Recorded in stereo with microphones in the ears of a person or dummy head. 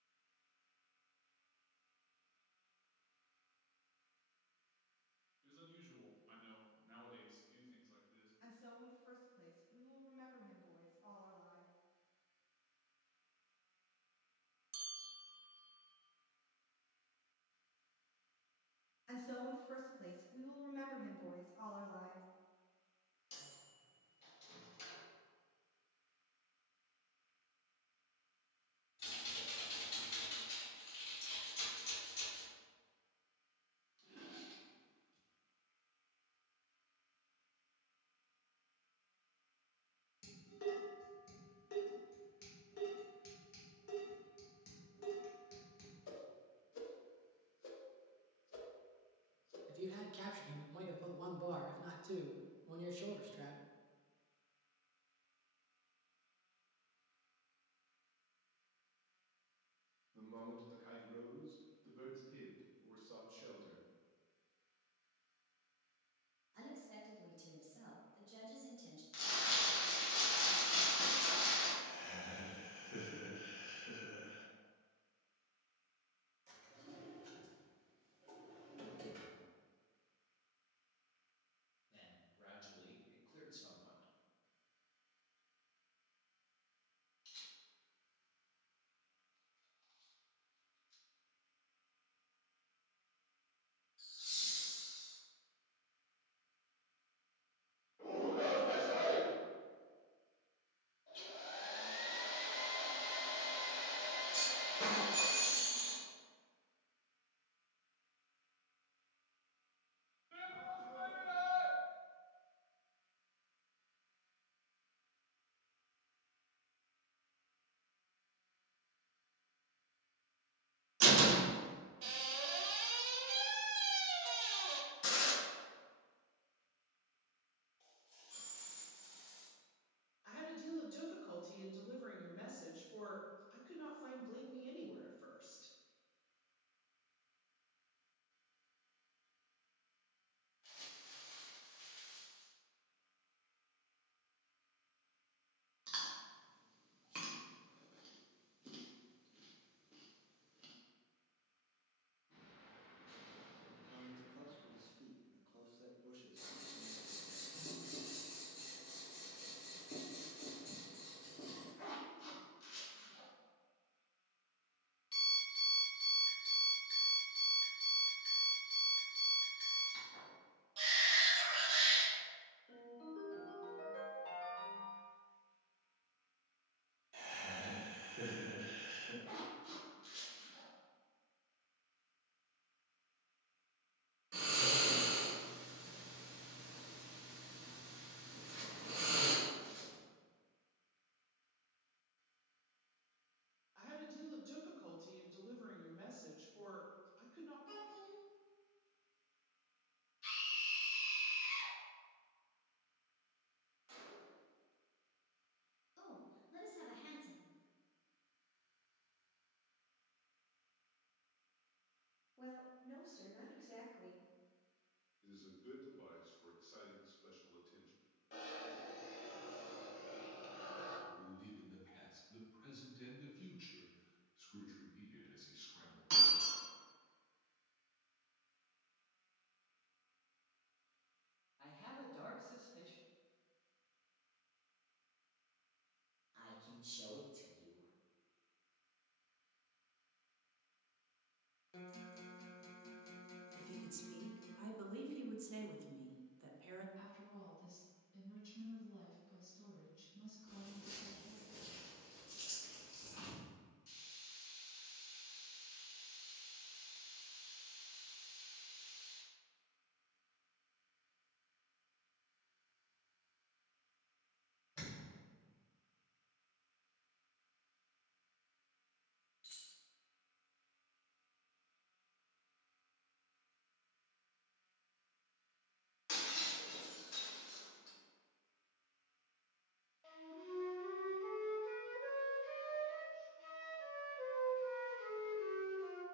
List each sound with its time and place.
5.4 s a man speaking: 60° right (ahead or behind), 1.2 m; by 8.3 s 40° left (ahead or behind), 1.1 m
8.4 s a woman speaking: 50° left (ahead or behind), 1.8 m
14.7 s a bell: 75° right (ahead or behind), 0.5 m
19.1 s a woman speaking: 60° left (ahead or behind), 1.6 m
23.3 s a microwave: 40° left (ahead or behind), 0.9 m
29.0 s typing on a keyboard: 35° left (ahead or behind), 2.0 m
34.0 s a drawer: 70° right (ahead or behind), 0.9 m
40.2 s dishes clattering: 55° left (ahead or behind), 0.9 m
46.1 s a whoosh: 70° left (ahead or behind), 0.5 m
49.7 s a man speaking: 70° right (ahead or behind), 0.6 m
60.1 s a man speaking: 75° right (ahead or behind), 0.8 m
66.5 s a woman speaking: 60° right (ahead or behind), 0.9 m
69.1 s crumpling: 75° left (ahead or behind), 0.9 m
71.8 s laughter: 70° left (ahead or behind), 0.8 m
76.5 s a drawer: 40° right (ahead or behind), 1.0 m
81.9 s a man speaking: 25° left (ahead or behind), 1.5 m
87.2 s a camera shutter: 60° left (ahead or behind), 1.4 m
94.0 s laughter: 80° left, 1.9 m
98.0 s a shout: 20° left (ahead or behind), 1.2 m
101.1 s a hair dryer: 50° left (ahead or behind), 1.6 m
104.3 s a clunk: 10° left (ahead or behind), 0.7 m
110.3 s a shout: 70° right (ahead or behind), 1.2 m
121.0 s a door slam: 85° right, 0.5 m
125.0 s a gunshot: 75° left (ahead or behind), 0.5 m
127.8 s a dropped coin: 35° left (ahead or behind), 1.6 m
130.2 s a woman speaking: 80° left, 1.8 m
140.6 s crumpling: 60° left (ahead or behind), 1.1 m
145.9 s chewing: 5° right (ahead or behind), 0.5 m
152.3 s an explosion: 75° left (ahead or behind), 1.5 m
153.9 s a man speaking: 50° right (ahead or behind), 1.0 m
156.4 s scissors: 45° left (ahead or behind), 0.8 m
161.8 s a zipper: 70° left (ahead or behind), 1.7 m
165.1 s an alarm clock: 30° left (ahead or behind), 2.0 m
170.8 s a shout: 30° right (ahead or behind), 0.6 m
172.7 s a ringtone: 30° left (ahead or behind), 1.5 m
177.1 s laughter: 50° right (ahead or behind), 0.9 m
179.2 s a zipper: centre (ahead or behind), 1.1 m
184.3 s snoring: 60° right (ahead or behind), 1.1 m
188.3 s scissors: 70° right (ahead or behind), 1.5 m
193.8 s a woman speaking: 15° right (ahead or behind), 0.8 m
197.7 s a child speaking: 75° left (ahead or behind), 1.9 m
200.2 s a scream: 50° left (ahead or behind), 1.5 m
203.9 s a gunshot: 30° right (ahead or behind), 0.6 m
206.0 s a woman speaking: 50° left (ahead or behind), 0.7 m
212.4 s a woman speaking: 10° left (ahead or behind), 0.8 m
215.2 s a man speaking: 30° left (ahead or behind), 1.4 m
218.3 s a zipper: 40° left (ahead or behind), 0.6 m
221.1 s a man speaking: 75° left (ahead or behind), 1.9 m
226.1 s breaking glass: 60° right (ahead or behind), 1.6 m
231.6 s a man speaking: 30° left (ahead or behind), 1.0 m
236.3 s a man speaking: 20° right (ahead or behind), 0.7 m
241.7 s a guitar: 25° left (ahead or behind), 0.5 m
243.6 s a woman speaking: 80° right, 0.6 m
246.9 s a woman speaking: 50° left (ahead or behind), 1.8 m
250.5 s tearing paper: 35° left (ahead or behind), 1.8 m
253.9 s frying: 45° left (ahead or behind), 0.8 m
264.8 s a thud: 20° left (ahead or behind), 1.4 m
269.4 s keys jangling: 15° left (ahead or behind), 0.5 m
276.1 s breaking glass: 60° left (ahead or behind), 1.2 m
280.0 s a flute: centre (ahead or behind), 0.6 m